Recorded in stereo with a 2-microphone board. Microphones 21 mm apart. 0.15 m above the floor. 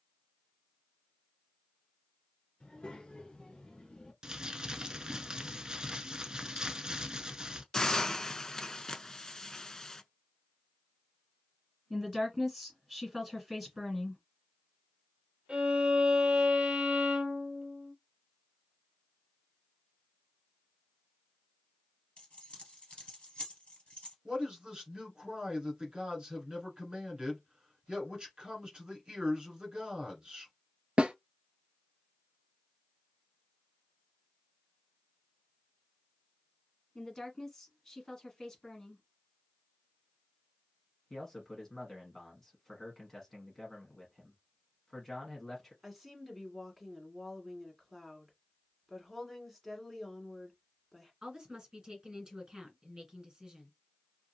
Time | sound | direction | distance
2.6 | a child speaking | 40° left (ahead or behind) | 1.7 m
4.2 | crumpling | 40° right (ahead or behind) | 0.5 m
7.7 | a hiss | 30° left (ahead or behind) | 0.6 m
11.9 | a woman speaking | 15° right (ahead or behind) | 2 m
15.5 | a violin | 55° right (ahead or behind) | 1.3 m
22.2 | keys jangling | 55° left (ahead or behind) | 1.7 m
24.2 | a man speaking | 40° right (ahead or behind) | 1.5 m
31.0 | a snare drum | 55° right (ahead or behind) | 0.5 m
37.0 | a woman speaking | 20° left (ahead or behind) | 1.3 m
41.1 | a man speaking | 15° left (ahead or behind) | 1.3 m
45.8 | a woman speaking | centre (ahead or behind) | 1.6 m
51.2 | a woman speaking | 40° right (ahead or behind) | 2.0 m